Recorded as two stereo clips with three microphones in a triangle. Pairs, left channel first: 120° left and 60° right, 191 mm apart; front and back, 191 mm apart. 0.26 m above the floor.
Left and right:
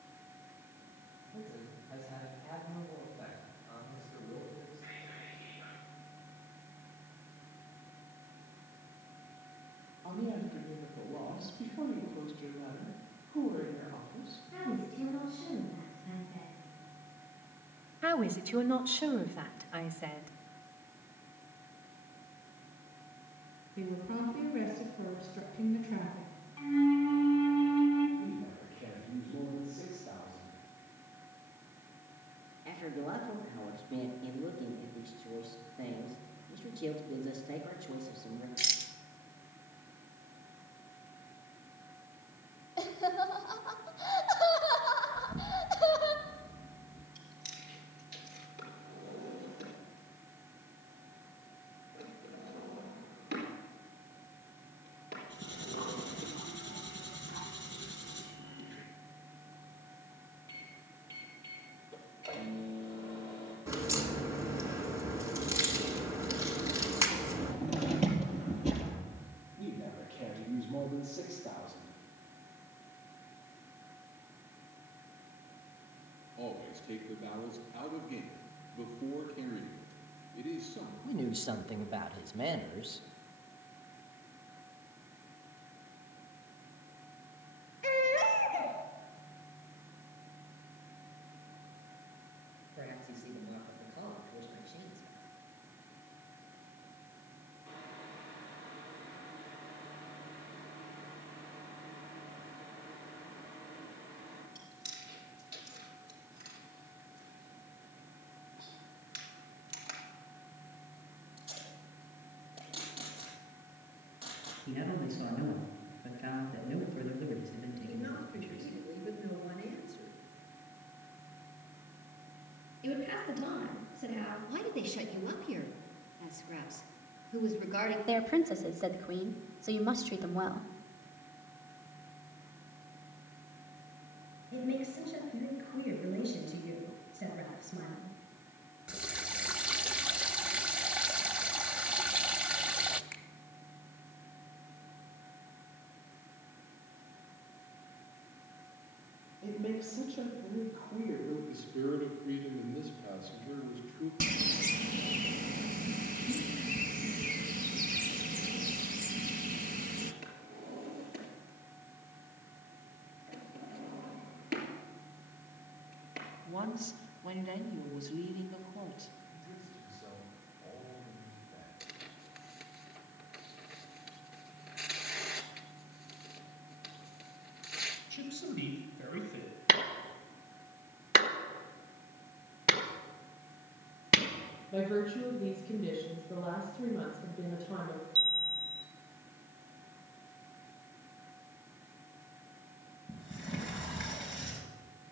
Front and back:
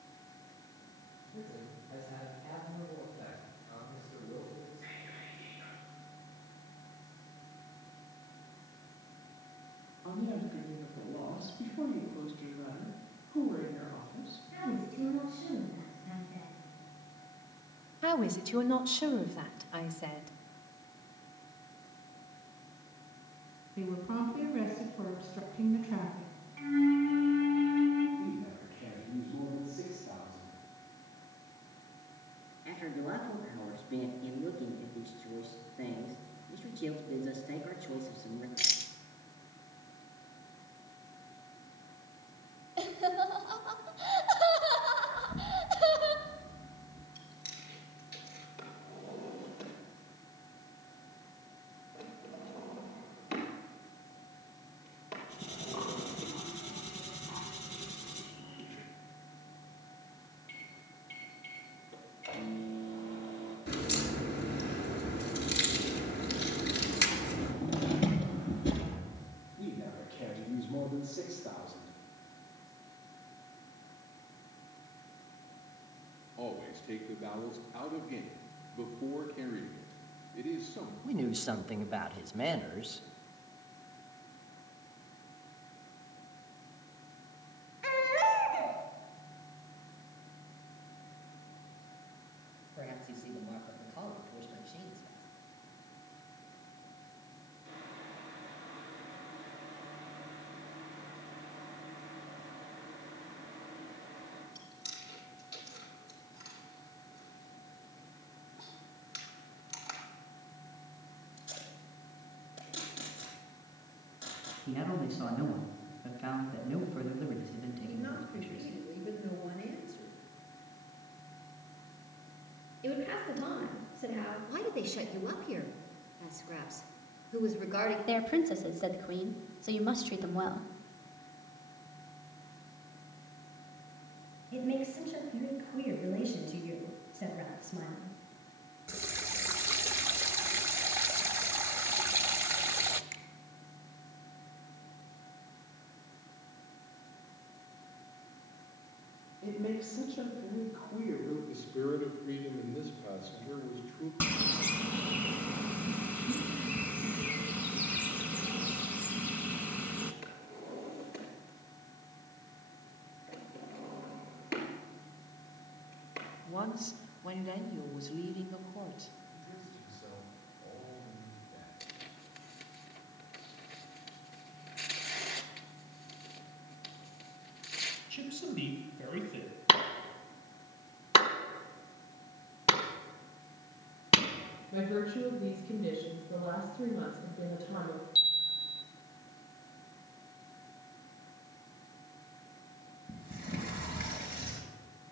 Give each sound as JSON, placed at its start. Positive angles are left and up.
{"t": 1.3, "sound": "a man speaking", "azimuth_deg": 25, "distance_m": 9.5}
{"t": 4.7, "sound": "whispering", "azimuth_deg": 10, "distance_m": 4.0}
{"t": 10.0, "sound": "a woman speaking", "azimuth_deg": 5, "distance_m": 6.5}
{"t": 14.5, "sound": "a woman speaking", "azimuth_deg": 35, "distance_m": 5.5}
{"t": 18.0, "sound": "a woman speaking", "azimuth_deg": 10, "distance_m": 1.0}
{"t": 23.8, "sound": "a woman speaking", "azimuth_deg": -45, "distance_m": 2.5}
{"t": 26.6, "sound": "a flute", "azimuth_deg": -10, "distance_m": 2.5}
{"t": 28.2, "sound": "a man speaking", "azimuth_deg": 5, "distance_m": 6.0}
{"t": 32.6, "sound": "a man speaking", "azimuth_deg": 5, "distance_m": 4.0}
{"t": 38.6, "sound": "a rattle", "azimuth_deg": -30, "distance_m": 0.9}
{"t": 42.8, "sound": "laughter", "azimuth_deg": 165, "distance_m": 1.0}
{"t": 45.1, "sound": "an explosion", "azimuth_deg": -15, "distance_m": 0.7}
{"t": 47.1, "sound": "chewing", "azimuth_deg": -30, "distance_m": 2.5}
{"t": 48.6, "sound": "a drawer", "azimuth_deg": -35, "distance_m": 4.0}
{"t": 55.3, "sound": "cutlery clinking", "azimuth_deg": -55, "distance_m": 4.5}
{"t": 60.5, "sound": "a microwave", "azimuth_deg": 10, "distance_m": 4.5}
{"t": 63.7, "sound": "a crack", "azimuth_deg": 15, "distance_m": 2.5}
{"t": 67.3, "sound": "a cupboard door", "azimuth_deg": -5, "distance_m": 4.0}
{"t": 69.6, "sound": "a man speaking", "azimuth_deg": -10, "distance_m": 9.5}
{"t": 76.4, "sound": "a man speaking", "azimuth_deg": 0, "distance_m": 4.0}
{"t": 81.0, "sound": "a woman speaking", "azimuth_deg": -90, "distance_m": 1.0}
{"t": 87.8, "sound": "a baby crying", "azimuth_deg": -15, "distance_m": 2.0}
{"t": 92.8, "sound": "a man speaking", "azimuth_deg": -45, "distance_m": 4.5}
{"t": 97.7, "sound": "boiling", "azimuth_deg": 15, "distance_m": 5.5}
{"t": 104.5, "sound": "chewing", "azimuth_deg": -30, "distance_m": 2.5}
{"t": 111.4, "sound": "tape being pulled", "azimuth_deg": 0, "distance_m": 5.0}
{"t": 114.7, "sound": "a man speaking", "azimuth_deg": -50, "distance_m": 2.5}
{"t": 117.9, "sound": "a woman speaking", "azimuth_deg": -40, "distance_m": 4.5}
{"t": 122.8, "sound": "a woman speaking", "azimuth_deg": -20, "distance_m": 5.0}
{"t": 124.5, "sound": "a woman speaking", "azimuth_deg": -25, "distance_m": 2.5}
{"t": 128.1, "sound": "a woman speaking", "azimuth_deg": -15, "distance_m": 1.2}
{"t": 134.5, "sound": "a woman speaking", "azimuth_deg": -45, "distance_m": 4.5}
{"t": 138.9, "sound": "a running tap", "azimuth_deg": -130, "distance_m": 0.6}
{"t": 143.1, "sound": "a finger snap", "azimuth_deg": -165, "distance_m": 0.9}
{"t": 149.4, "sound": "a woman speaking", "azimuth_deg": -5, "distance_m": 8.5}
{"t": 151.5, "sound": "a man speaking", "azimuth_deg": -25, "distance_m": 4.5}
{"t": 154.2, "sound": "a bird", "azimuth_deg": -80, "distance_m": 1.4}
{"t": 160.2, "sound": "a drawer", "azimuth_deg": -25, "distance_m": 3.5}
{"t": 166.4, "sound": "a woman speaking", "azimuth_deg": -30, "distance_m": 1.6}
{"t": 169.3, "sound": "a man speaking", "azimuth_deg": 20, "distance_m": 9.0}
{"t": 171.8, "sound": "tearing paper", "azimuth_deg": 30, "distance_m": 1.4}
{"t": 178.1, "sound": "a man speaking", "azimuth_deg": -50, "distance_m": 4.5}
{"t": 179.7, "sound": "a clap", "azimuth_deg": -50, "distance_m": 1.3}
{"t": 184.7, "sound": "a woman speaking", "azimuth_deg": 35, "distance_m": 8.0}
{"t": 188.2, "sound": "a chime", "azimuth_deg": 5, "distance_m": 0.6}
{"t": 193.1, "sound": "a sliding door", "azimuth_deg": 30, "distance_m": 4.5}